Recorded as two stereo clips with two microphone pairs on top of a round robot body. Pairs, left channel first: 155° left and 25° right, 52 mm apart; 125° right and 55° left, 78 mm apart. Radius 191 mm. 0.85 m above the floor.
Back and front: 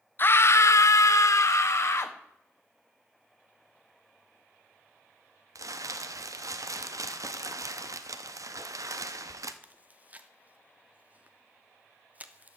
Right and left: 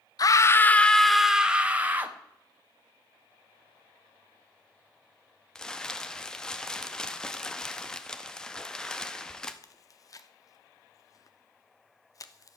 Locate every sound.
0.2 s a scream: 165° right, 1.0 m; by 2.1 s 120° left, 1.9 m
5.5 s crumpling: 40° right, 0.8 m
9.6 s chewing: 80° right, 1.3 m